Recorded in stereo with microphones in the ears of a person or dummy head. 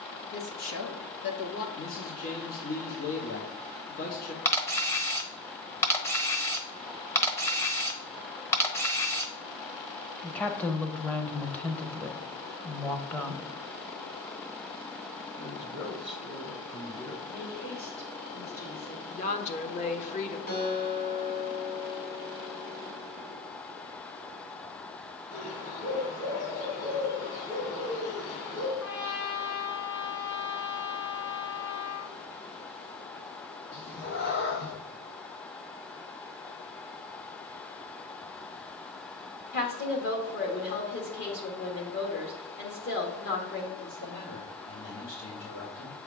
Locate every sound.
0.3 s a woman speaking: 75° left (ahead or behind), 2.0 m; by 1.7 s 40° left (ahead or behind), 1.4 m
1.8 s a man speaking: 50° left (ahead or behind), 0.9 m
4.5 s a camera shutter: 15° left (ahead or behind), 0.9 m
10.2 s a woman speaking: 10° left (ahead or behind), 0.7 m
15.4 s a man speaking: 35° left (ahead or behind), 1.6 m
17.3 s a woman speaking: 80° left, 3.5 m
19.1 s a woman speaking: 35° left (ahead or behind), 1.1 m
20.5 s a guitar: 55° left (ahead or behind), 3.5 m
25.3 s a bird: 45° left (ahead or behind), 3.5 m
28.8 s a trumpet: 70° left (ahead or behind), 2.5 m
33.7 s a cat meowing: 50° left (ahead or behind), 0.7 m
39.5 s a woman speaking: 55° left (ahead or behind), 1.8 m
43.8 s a man speaking: 80° left, 3 m